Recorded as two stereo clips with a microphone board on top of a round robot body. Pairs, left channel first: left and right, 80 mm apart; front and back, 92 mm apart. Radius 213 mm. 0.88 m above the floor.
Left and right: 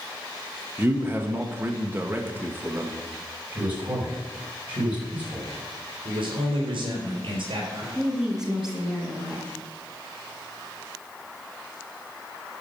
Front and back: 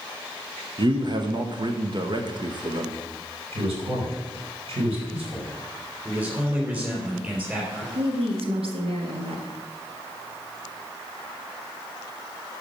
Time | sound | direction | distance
0.8 | a man speaking | 155° right | 1.2 m
3.5 | a man speaking | 160° right | 4.5 m
6.0 | a man speaking | 105° right | 3.5 m
8.0 | a woman speaking | 170° right | 2.0 m